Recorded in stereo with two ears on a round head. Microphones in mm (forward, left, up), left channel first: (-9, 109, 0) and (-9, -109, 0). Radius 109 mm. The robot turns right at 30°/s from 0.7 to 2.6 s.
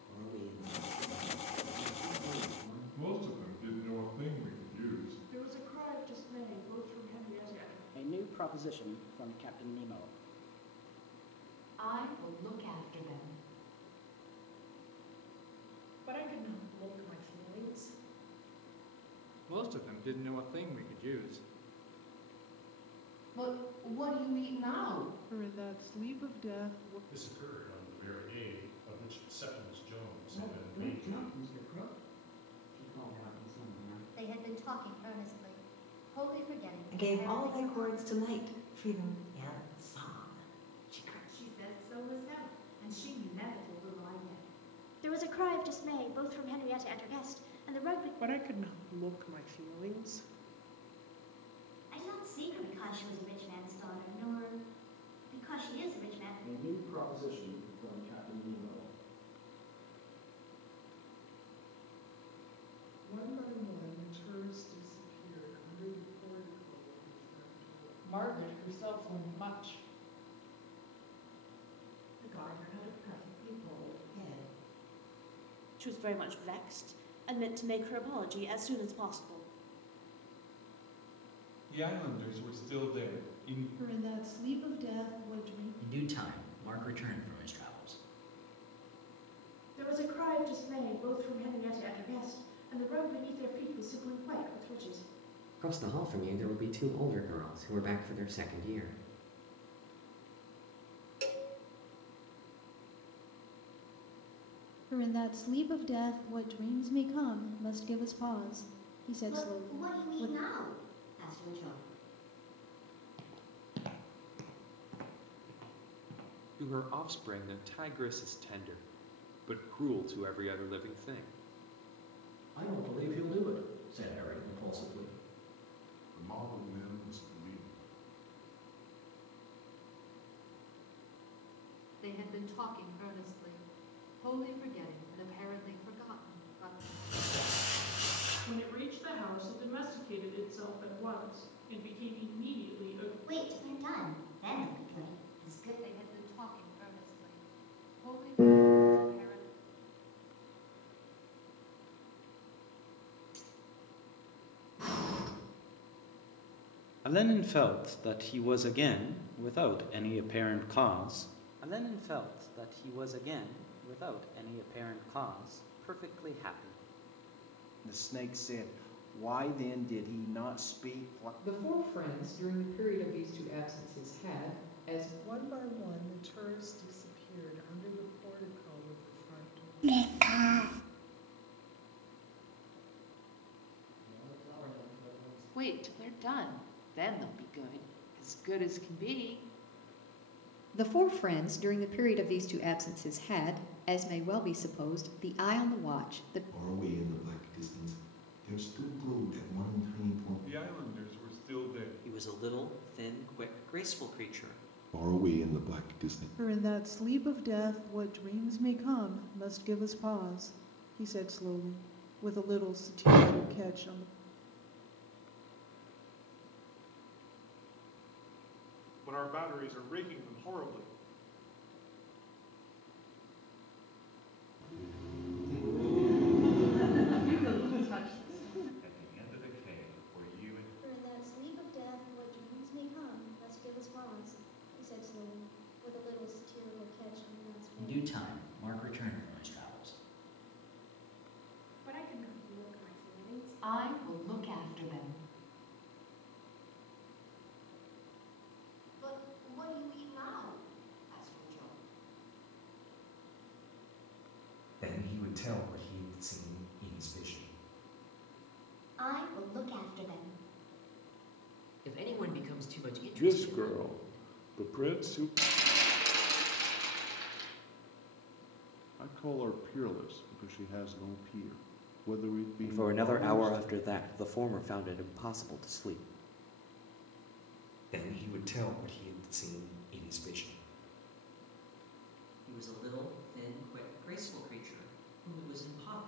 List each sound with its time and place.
0.1 s a man speaking: 115° right, 1.6 m; by 2.9 s 55° right, 1.6 m
3.0 s a man speaking: 40° right (ahead or behind), 3.5 m
5.3 s a woman speaking: 45° right (ahead or behind), 3.5 m
8.0 s a man speaking: 30° left (ahead or behind), 0.7 m
11.8 s a woman speaking: 55° right (ahead or behind), 2.5 m
16.1 s a woman speaking: 30° right (ahead or behind), 2.5 m
19.5 s a man speaking: 55° right (ahead or behind), 1.0 m
23.4 s a woman speaking: 15° left (ahead or behind), 3.5 m
25.3 s a woman speaking: 10° left (ahead or behind), 0.8 m
27.1 s a man speaking: 20° right (ahead or behind), 6 m
30.3 s a man speaking: 30° left (ahead or behind), 7.5 m
34.2 s a woman speaking: 15° left (ahead or behind), 3 m
36.9 s a woman speaking: 25° left (ahead or behind), 1.5 m
41.3 s a woman speaking: 10° left (ahead or behind), 7.5 m
45.0 s a woman speaking: 55° left (ahead or behind), 1.1 m
48.2 s a woman speaking: 35° right (ahead or behind), 0.7 m
51.9 s a woman speaking: 5° left (ahead or behind), 6 m
56.4 s a man speaking: 10° right (ahead or behind), 5.5 m
63.0 s a woman speaking: 50° left (ahead or behind), 2.5 m
68.0 s a woman speaking: 25° left (ahead or behind), 3 m
72.2 s a woman speaking: 35° left (ahead or behind), 5 m
75.8 s a woman speaking: 30° right (ahead or behind), 0.9 m
81.7 s a man speaking: 20° left (ahead or behind), 3 m
83.8 s a woman speaking: 30° right (ahead or behind), 3.5 m
85.8 s a man speaking: 55° right (ahead or behind), 2 m
89.8 s a woman speaking: 10° left (ahead or behind), 7 m
95.6 s a man speaking: 40° right (ahead or behind), 1.0 m
101.2 s a cowbell: 40° right (ahead or behind), 0.9 m
104.9 s a woman speaking: 20° left (ahead or behind), 0.9 m
109.3 s a woman speaking: 20° left (ahead or behind), 6 m
113.2 s footsteps: 15° right (ahead or behind), 0.9 m; by 116.3 s 60° right (ahead or behind), 2.5 m
116.6 s a man speaking: 20° right (ahead or behind), 0.8 m
122.5 s a man speaking: 50° right (ahead or behind), 3.5 m
126.2 s a man speaking: 15° left (ahead or behind), 4.5 m
132.0 s a woman speaking: 60° left (ahead or behind), 1.4 m
136.8 s crumpling: 30° left (ahead or behind), 7 m
138.5 s a woman speaking: 10° right (ahead or behind), 5.5 m
143.3 s a woman speaking: 55° right (ahead or behind), 3.5 m
145.8 s a woman speaking: 5° left (ahead or behind), 4 m
148.4 s a piano: 10° left (ahead or behind), 1.8 m
153.3 s cutlery clinking: 10° right (ahead or behind), 6.5 m
154.8 s breathing: centre (ahead or behind), 4.5 m
157.1 s a man speaking: 35° left (ahead or behind), 0.8 m
161.6 s a man speaking: 10° right (ahead or behind), 0.8 m
167.8 s a man speaking: 10° left (ahead or behind), 0.8 m
171.4 s a woman speaking: 30° left (ahead or behind), 1.8 m
175.2 s a woman speaking: centre (ahead or behind), 2.0 m
179.8 s a child speaking: 30° right (ahead or behind), 0.5 m
184.1 s a man speaking: 25° left (ahead or behind), 7.5 m
185.6 s a woman speaking: 40° left (ahead or behind), 1.0 m
190.7 s a woman speaking: 30° left (ahead or behind), 0.8 m
196.5 s a man speaking: 35° left (ahead or behind), 4 m
200.4 s a man speaking: 5° right (ahead or behind), 2.5 m
202.1 s a man speaking: 30° left (ahead or behind), 1.3 m
204.9 s a man speaking: 25° right (ahead or behind), 0.6 m
206.4 s a woman speaking: 10° right (ahead or behind), 0.7 m
213.1 s a thud: 80° right, 0.8 m
219.1 s a man speaking: 5° left (ahead or behind), 1.6 m
224.6 s laughter: 5° left (ahead or behind), 0.8 m
228.8 s a man speaking: centre (ahead or behind), 3.5 m
230.8 s a woman speaking: 15° left (ahead or behind), 3 m
237.8 s a man speaking: 20° left (ahead or behind), 4 m
241.8 s a woman speaking: 10° right (ahead or behind), 4 m
243.6 s a woman speaking: 5° right (ahead or behind), 4.5 m
249.0 s a woman speaking: 15° left (ahead or behind), 5 m
254.8 s a man speaking: 15° left (ahead or behind), 2.5 m
259.0 s a woman speaking: 15° right (ahead or behind), 4 m
261.9 s a man speaking: 45° left (ahead or behind), 1.8 m
263.2 s a man speaking: 15° left (ahead or behind), 0.9 m
265.4 s a rattle: 15° right (ahead or behind), 4 m
269.0 s a man speaking: 25° left (ahead or behind), 0.6 m
272.6 s a man speaking: 15° left (ahead or behind), 0.7 m
277.9 s a man speaking: 30° left (ahead or behind), 1.9 m
282.5 s a man speaking: 15° right (ahead or behind), 5 m